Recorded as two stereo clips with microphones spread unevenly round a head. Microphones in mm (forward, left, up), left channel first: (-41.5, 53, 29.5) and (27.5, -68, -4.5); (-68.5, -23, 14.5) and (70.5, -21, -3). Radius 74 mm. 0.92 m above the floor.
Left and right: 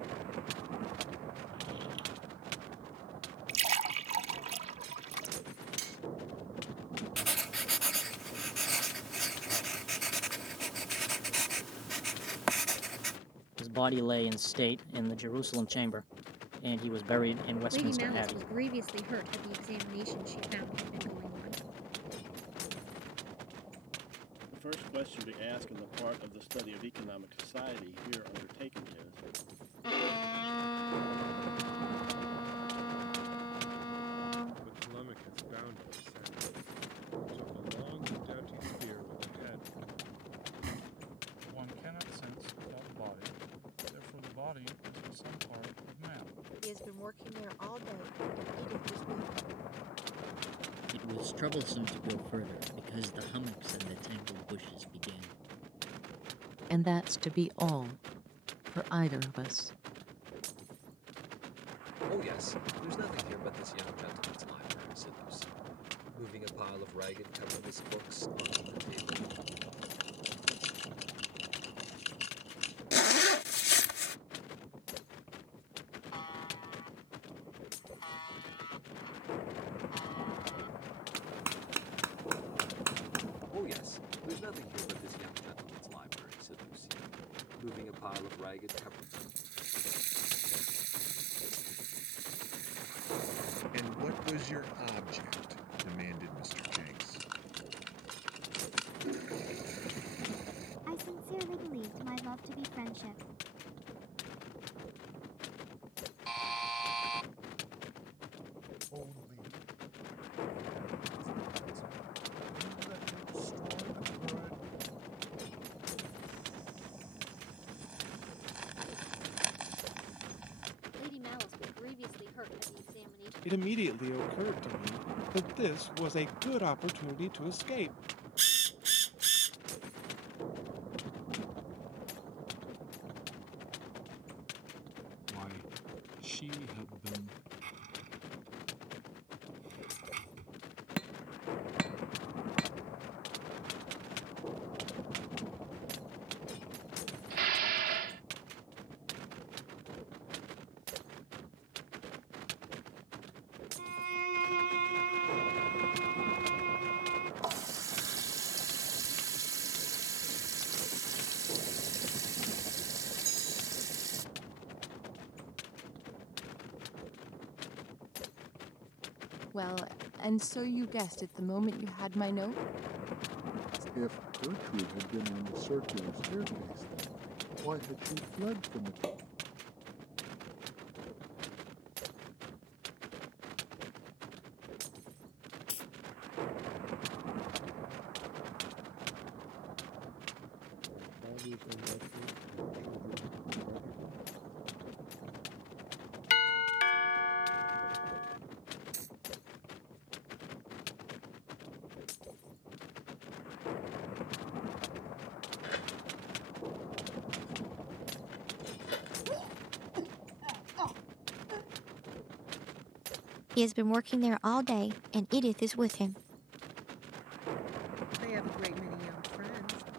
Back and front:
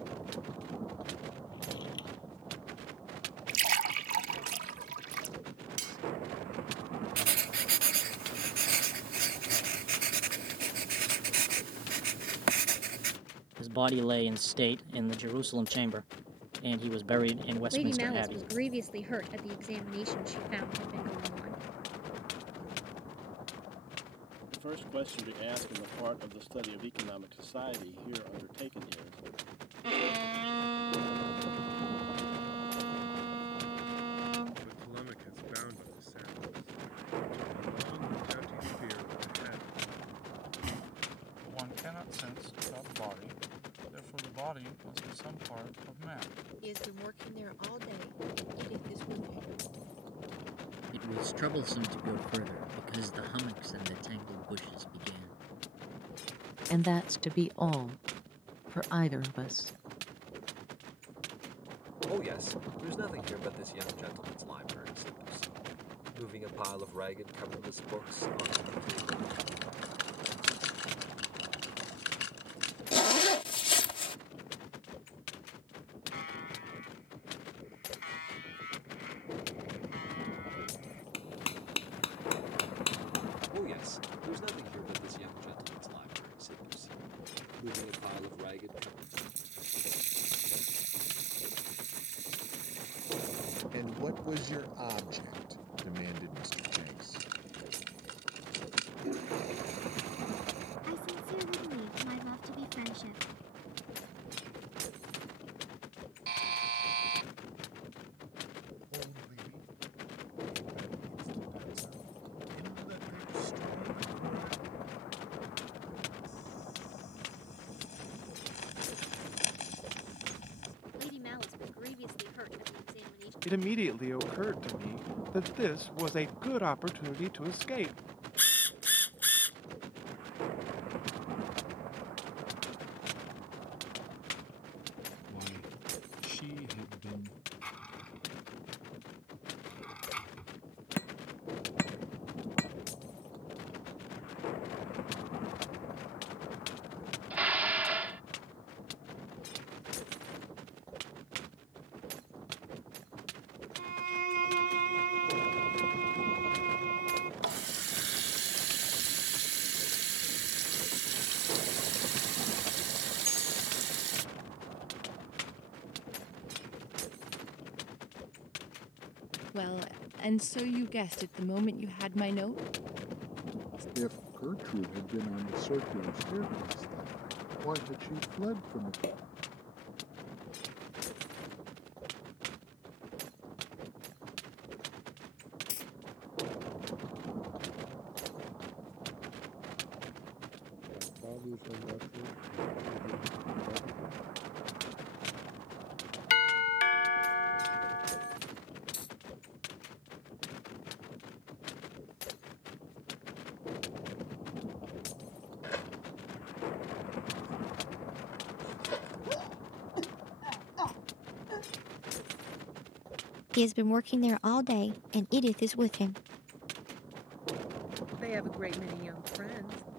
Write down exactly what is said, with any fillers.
His body lay in state in the Jerusalem chamber, and he was buried in Westminster Abbey. Lady Malice was grievously hurt at the examination she found had been going on. The first question to ask in the part of the study of economic society here undertaken is, the Telemachus bound to descend. One cannot sense without the body, therefore the body must be some part of man. He has been working there all day. It was troublesome to go further because the hummocks and the tangled bushes began. And that's to be all for either of us. Oh yes, there's nothing here but this young gentleman's library, suppose. Moving a pile of ragged, coverless books on the table. Oh yes, there's nothing here but this young gentleman's library, suppose. Moving a pile of ragged, And what was your object? Demanded Mister Jenks. I sincerely believe my love to be friendship. Only. Lady Malice was grievously hurt at the examination. It immediately occurred to me that this was a good opportunity to escape. Why, she had been... Well, and so you guessed it the moment you had my note? If Gertrude had been on the circular staircase, why had she fled from it? He has been working there all day, and Edith is with him. They have a great many young friends.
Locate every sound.
1.5 s a drawer: 120° right
3.5 s a splash: 20° right
5.8 s cutlery clinking: 35° right
7.2 s writing: 30° left
13.6 s a man speaking: 50° left
17.7 s a woman speaking: 85° right
24.5 s a man speaking: 45° right
29.8 s a violin: 55° left
34.6 s a man speaking: 5° right
38.6 s knocking: 35° right
41.4 s a man speaking: 90° right
46.6 s a woman speaking: 170° right
50.9 s a man speaking: 15° right
56.7 s a woman speaking: 90° right
62.1 s a man speaking: 75° right
68.4 s keys jangling: 165° left
72.9 s a zipper: 120° left
76.1 s a buzzer: 175° left
81.1 s a clap: 135° right
83.5 s a man speaking: 40° left
89.0 s a running tap: 40° right
93.7 s a man speaking: 60° right
96.6 s keys jangling: 30° left
99.0 s a toilet flushing: 40° right
100.9 s a woman speaking: 20° left
106.3 s a buzzer: 30° left
108.9 s a man speaking: 15° left
116.3 s crumpling: 145° right
121.0 s a woman speaking: 175° right
123.5 s a man speaking: 95° left
128.4 s a drill: 105° right
135.3 s a man speaking: 155° right
137.6 s a drawer: 100° right
141.0 s hammering: 110° right
147.3 s dishes clattering: 80° right
153.8 s a violin: 25° right
157.4 s a running tap: 10° left
163.2 s a bell: 75° right
169.5 s a woman speaking: 165° right
173.9 s a man speaking: 115° right
179.0 s a pop: 155° right
185.7 s a dropped coin: 160° left
190.9 s a man speaking: 70° right
196.3 s a doorbell: 155° left
198.9 s a dropped coin: 135° right
205.6 s tearing paper: 105° left
209.3 s a shout: 120° right
210.8 s a thud: 150° right
213.6 s a woman speaking: 145° right
218.2 s a woman speaking: 80° right